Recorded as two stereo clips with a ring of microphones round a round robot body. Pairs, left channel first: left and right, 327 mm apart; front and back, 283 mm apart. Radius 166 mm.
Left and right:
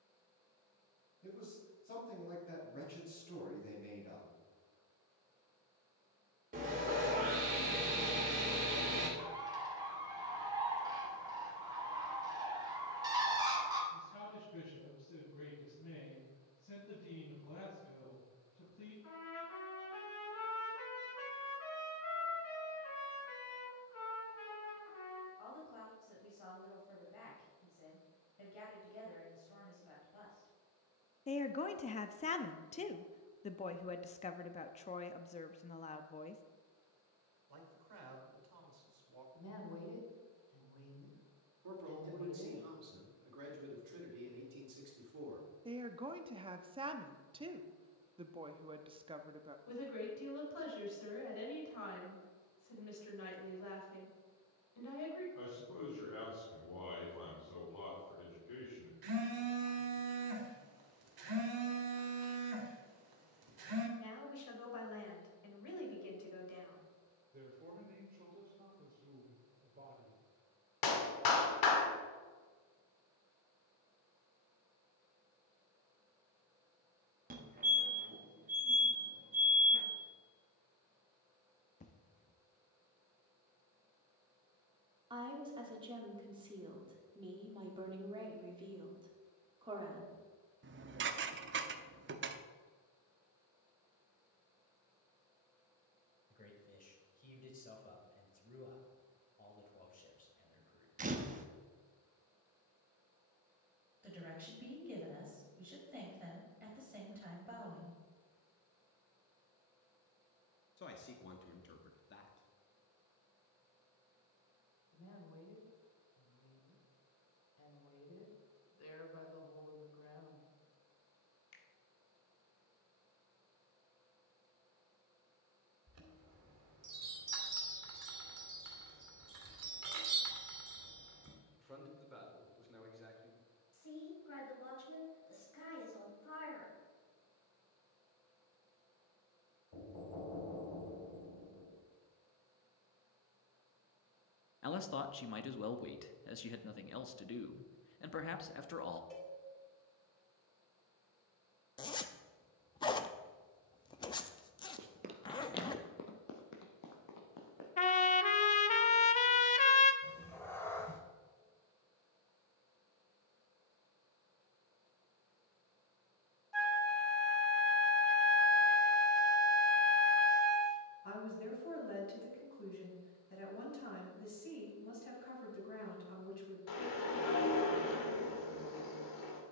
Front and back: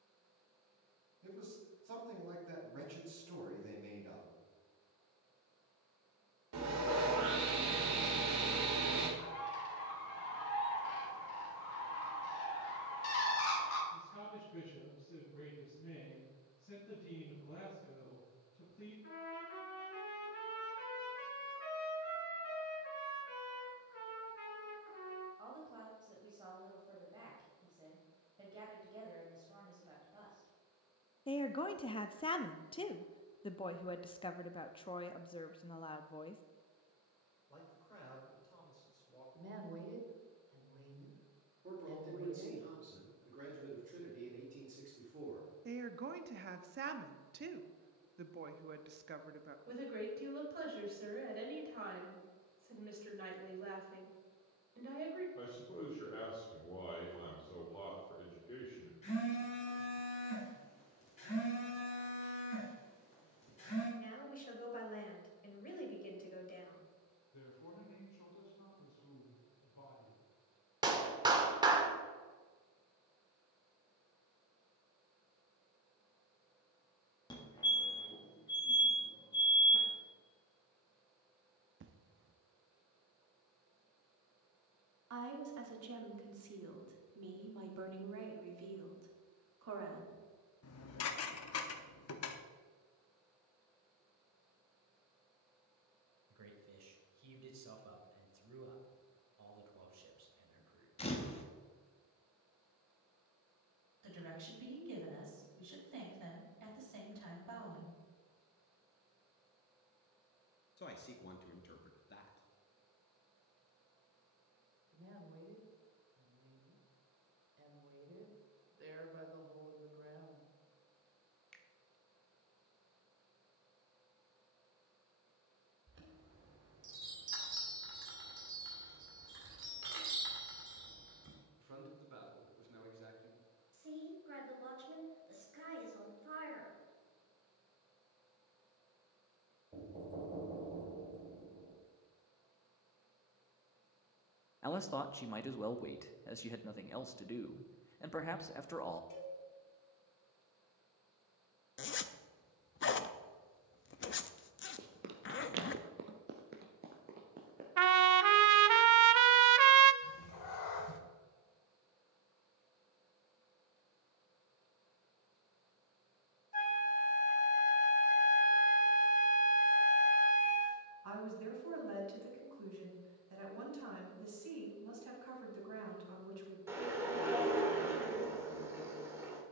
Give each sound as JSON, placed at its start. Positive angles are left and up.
{"t": 1.2, "sound": "a man speaking", "azimuth_deg": 155, "distance_m": 4.0}
{"t": 6.5, "sound": "sawing", "azimuth_deg": -155, "distance_m": 2.5}
{"t": 9.2, "sound": "a bird", "azimuth_deg": -15, "distance_m": 2.0}
{"t": 13.9, "sound": "a man speaking", "azimuth_deg": 55, "distance_m": 5.0}
{"t": 19.0, "sound": "a trumpet", "azimuth_deg": 50, "distance_m": 4.5}
{"t": 25.4, "sound": "a woman speaking", "azimuth_deg": 105, "distance_m": 3.0}
{"t": 31.3, "sound": "a woman speaking", "azimuth_deg": 50, "distance_m": 0.6}
{"t": 37.5, "sound": "a man speaking", "azimuth_deg": -80, "distance_m": 2.5}
{"t": 39.4, "sound": "a woman speaking", "azimuth_deg": 130, "distance_m": 2.5}
{"t": 41.6, "sound": "a man speaking", "azimuth_deg": -115, "distance_m": 2.0}
{"t": 45.6, "sound": "a woman speaking", "azimuth_deg": -155, "distance_m": 0.8}
{"t": 49.7, "sound": "a woman speaking", "azimuth_deg": 125, "distance_m": 4.0}
{"t": 55.4, "sound": "a man speaking", "azimuth_deg": 70, "distance_m": 2.5}
{"t": 59.0, "sound": "a phone buzzing", "azimuth_deg": -70, "distance_m": 2.5}
{"t": 64.0, "sound": "a woman speaking", "azimuth_deg": 60, "distance_m": 3.0}
{"t": 67.3, "sound": "a man speaking", "azimuth_deg": -30, "distance_m": 3.0}
{"t": 70.8, "sound": "a clap", "azimuth_deg": 105, "distance_m": 1.7}
{"t": 77.3, "sound": "a fire alarm", "azimuth_deg": -60, "distance_m": 1.6}
{"t": 81.8, "sound": "an explosion", "azimuth_deg": 150, "distance_m": 0.8}
{"t": 85.1, "sound": "a woman speaking", "azimuth_deg": -165, "distance_m": 2.0}
{"t": 90.6, "sound": "dishes clattering", "azimuth_deg": -35, "distance_m": 0.7}
{"t": 96.3, "sound": "a man speaking", "azimuth_deg": 155, "distance_m": 2.5}
{"t": 101.0, "sound": "a camera shutter", "azimuth_deg": -50, "distance_m": 1.0}
{"t": 104.0, "sound": "a woman speaking", "azimuth_deg": -175, "distance_m": 3.5}
{"t": 110.8, "sound": "a man speaking", "azimuth_deg": 45, "distance_m": 1.0}
{"t": 114.9, "sound": "a woman speaking", "azimuth_deg": 135, "distance_m": 2.5}
{"t": 121.5, "sound": "a finger snap", "azimuth_deg": 85, "distance_m": 1.4}
{"t": 125.9, "sound": "a chime", "azimuth_deg": -130, "distance_m": 2.5}
{"t": 131.6, "sound": "a man speaking", "azimuth_deg": 180, "distance_m": 2.5}
{"t": 133.7, "sound": "a woman speaking", "azimuth_deg": 130, "distance_m": 4.5}
{"t": 139.7, "sound": "knocking", "azimuth_deg": 115, "distance_m": 2.0}
{"t": 144.6, "sound": "a man speaking", "azimuth_deg": 75, "distance_m": 0.8}
{"t": 149.1, "sound": "a cowbell", "azimuth_deg": 0, "distance_m": 2.5}
{"t": 151.8, "sound": "a zipper", "azimuth_deg": 20, "distance_m": 0.5}
{"t": 154.8, "sound": "running footsteps", "azimuth_deg": -125, "distance_m": 0.9}
{"t": 157.8, "sound": "a trumpet", "azimuth_deg": 160, "distance_m": 0.6}
{"t": 160.0, "sound": "a cat meowing", "azimuth_deg": 5, "distance_m": 1.0}
{"t": 166.5, "sound": "a flute", "azimuth_deg": 0, "distance_m": 1.3}
{"t": 171.0, "sound": "a woman speaking", "azimuth_deg": 155, "distance_m": 4.0}
{"t": 176.7, "sound": "a whoosh", "azimuth_deg": 100, "distance_m": 2.5}